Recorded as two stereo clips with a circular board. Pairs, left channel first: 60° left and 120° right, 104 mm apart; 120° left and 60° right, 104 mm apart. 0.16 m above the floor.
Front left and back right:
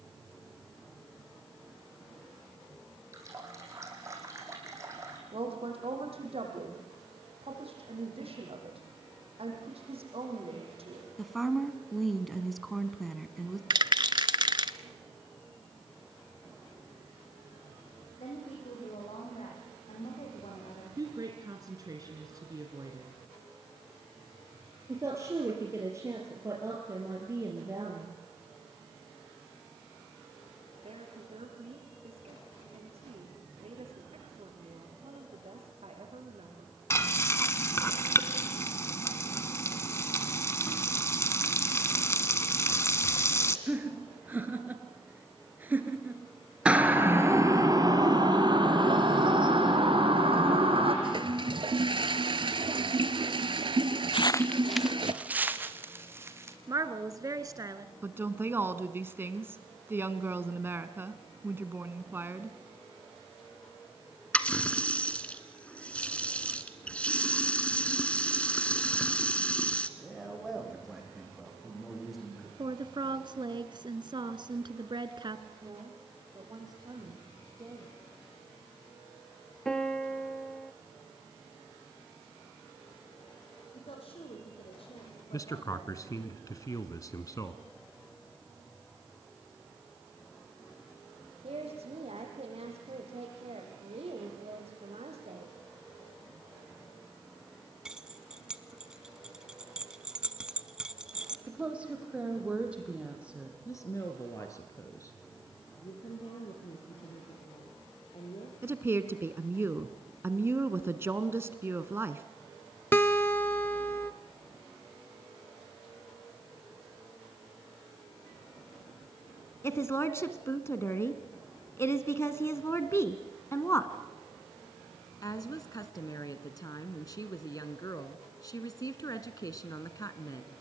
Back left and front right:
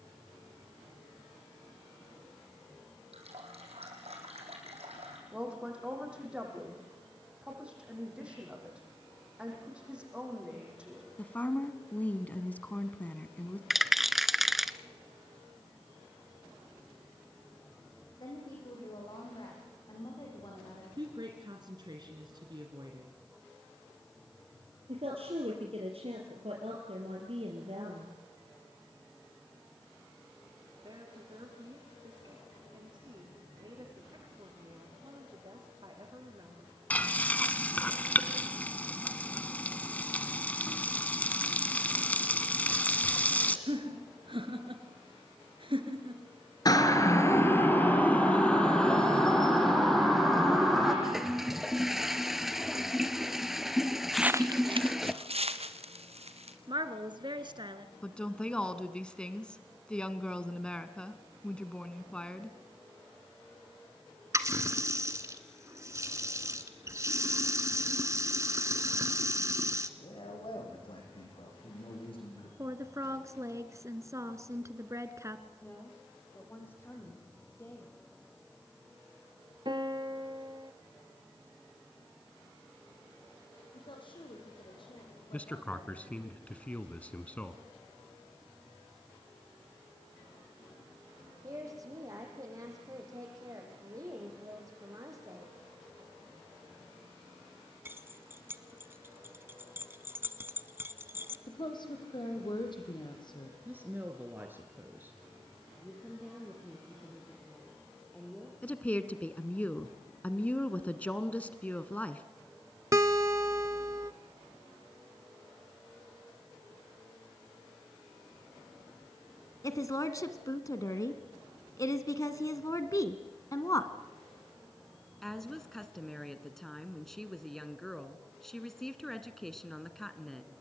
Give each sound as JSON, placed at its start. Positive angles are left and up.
{"t": 3.1, "sound": "a running tap", "azimuth_deg": -60, "distance_m": 4.5}
{"t": 5.3, "sound": "a woman speaking", "azimuth_deg": -140, "distance_m": 7.0}
{"t": 11.2, "sound": "a woman speaking", "azimuth_deg": 150, "distance_m": 1.4}
{"t": 13.7, "sound": "a rattle", "azimuth_deg": -145, "distance_m": 0.7}
{"t": 18.2, "sound": "a woman speaking", "azimuth_deg": 75, "distance_m": 9.0}
{"t": 21.0, "sound": "a woman speaking", "azimuth_deg": -85, "distance_m": 2.5}
{"t": 24.9, "sound": "a woman speaking", "azimuth_deg": -60, "distance_m": 3.5}
{"t": 30.8, "sound": "a woman speaking", "azimuth_deg": -105, "distance_m": 10.0}
{"t": 36.9, "sound": "frying", "azimuth_deg": 65, "distance_m": 1.2}
{"t": 43.7, "sound": "laughter", "azimuth_deg": -50, "distance_m": 3.0}
{"t": 46.6, "sound": "a siren", "azimuth_deg": 160, "distance_m": 2.0}
{"t": 51.0, "sound": "a toilet flushing", "azimuth_deg": -145, "distance_m": 1.1}
{"t": 54.1, "sound": "footsteps", "azimuth_deg": 35, "distance_m": 0.5}
{"t": 56.7, "sound": "a woman speaking", "azimuth_deg": -75, "distance_m": 1.7}
{"t": 58.0, "sound": "a woman speaking", "azimuth_deg": -165, "distance_m": 1.3}
{"t": 64.3, "sound": "a running tap", "azimuth_deg": -15, "distance_m": 1.3}
{"t": 70.0, "sound": "a man speaking", "azimuth_deg": 150, "distance_m": 7.5}
{"t": 72.6, "sound": "a woman speaking", "azimuth_deg": -110, "distance_m": 1.6}
{"t": 75.6, "sound": "a woman speaking", "azimuth_deg": -170, "distance_m": 6.0}
{"t": 79.7, "sound": "a piano", "azimuth_deg": -25, "distance_m": 1.1}
{"t": 83.7, "sound": "a woman speaking", "azimuth_deg": 85, "distance_m": 6.5}
{"t": 85.3, "sound": "a man speaking", "azimuth_deg": 55, "distance_m": 1.5}
{"t": 91.4, "sound": "a woman speaking", "azimuth_deg": -115, "distance_m": 6.0}
{"t": 97.8, "sound": "keys jangling", "azimuth_deg": -50, "distance_m": 0.8}
{"t": 101.5, "sound": "a woman speaking", "azimuth_deg": 160, "distance_m": 5.0}
{"t": 103.7, "sound": "a woman speaking", "azimuth_deg": 5, "distance_m": 2.0}
{"t": 105.8, "sound": "a woman speaking", "azimuth_deg": 35, "distance_m": 4.0}
{"t": 108.6, "sound": "a woman speaking", "azimuth_deg": -170, "distance_m": 1.3}
{"t": 112.9, "sound": "a guitar", "azimuth_deg": -5, "distance_m": 0.9}
{"t": 119.6, "sound": "a woman speaking", "azimuth_deg": 100, "distance_m": 1.4}
{"t": 125.2, "sound": "a woman speaking", "azimuth_deg": 35, "distance_m": 1.4}